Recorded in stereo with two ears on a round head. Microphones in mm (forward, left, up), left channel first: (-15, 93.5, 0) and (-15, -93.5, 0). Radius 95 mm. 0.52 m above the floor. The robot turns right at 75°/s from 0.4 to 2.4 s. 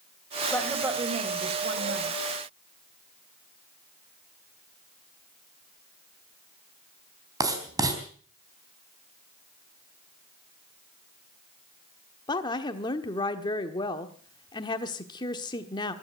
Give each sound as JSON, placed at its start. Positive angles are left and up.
{"t": 0.5, "sound": "a woman speaking", "azimuth_deg": 170, "distance_m": 3.0}
{"t": 7.4, "sound": "writing", "side_deg": -20, "distance_m": 3.5}
{"t": 12.3, "sound": "a woman speaking", "side_deg": 20, "distance_m": 1.3}